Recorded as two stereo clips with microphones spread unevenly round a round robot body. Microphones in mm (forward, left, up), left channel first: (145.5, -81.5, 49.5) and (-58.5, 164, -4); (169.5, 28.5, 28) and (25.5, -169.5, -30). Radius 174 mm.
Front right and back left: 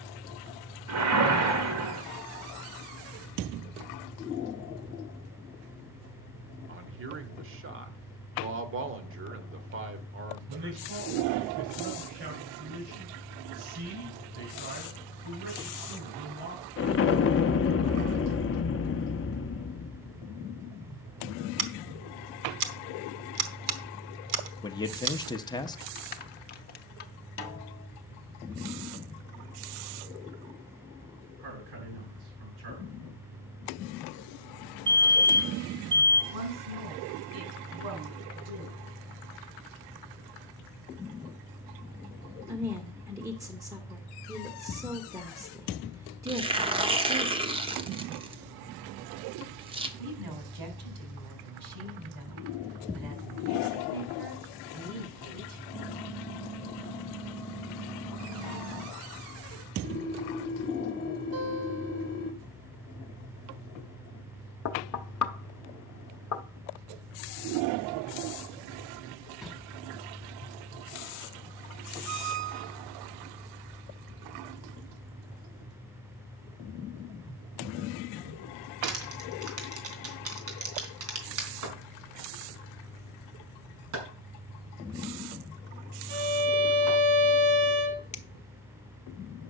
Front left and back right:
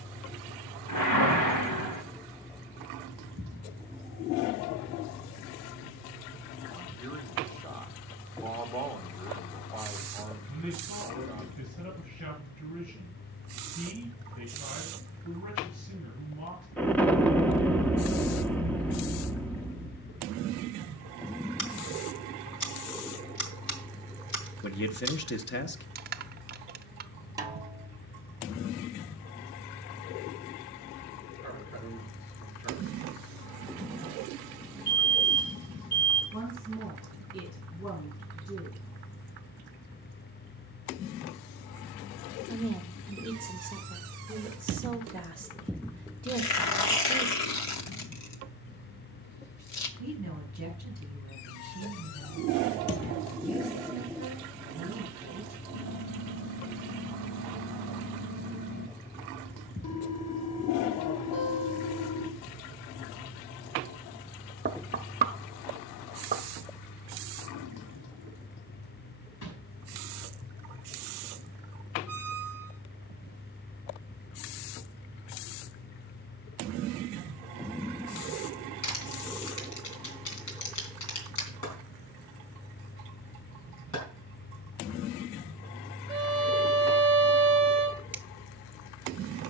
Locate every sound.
0.9 s a whoosh: 100° left, 2 m
6.7 s a man speaking: 150° left, 1.3 m
10.5 s a man speaking: 125° left, 6.5 m
16.8 s an explosion: 55° right, 0.6 m
21.6 s scissors: 115° left, 1.1 m
24.6 s a man speaking: 35° left, 0.9 m
25.9 s crushing: 115° right, 0.6 m
27.4 s a snare drum: 90° right, 1.3 m
31.4 s a man speaking: 130° left, 7.5 m
34.9 s a fire alarm: 60° left, 3.5 m
36.3 s a woman speaking: 135° left, 5 m
42.5 s a woman speaking: 170° left, 1.1 m
46.3 s tearing paper: 70° left, 1.1 m
50.0 s a woman speaking: 125° left, 3.5 m
55.7 s typing on a keyboard: 30° left, 1.2 m
61.3 s a guitar: 105° left, 8.5 m
64.7 s knocking: 95° right, 0.8 m
69.4 s a whoosh: 40° left, 5 m
72.1 s a squeak: 115° left, 1.0 m
78.8 s crushing: 80° left, 3 m
81.6 s chopping: 95° left, 6 m
86.1 s a violin: 160° left, 1.5 m
88.1 s a finger snap: 115° right, 0.6 m